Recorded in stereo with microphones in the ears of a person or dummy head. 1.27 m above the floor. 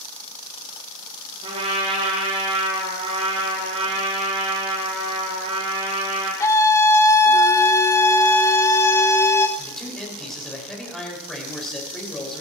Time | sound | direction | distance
1.4 | a trumpet | 30° right (ahead or behind) | 9 m
6.4 | a scream | 10° left (ahead or behind) | 1.4 m
9.6 | a man speaking | 5° left (ahead or behind) | 6 m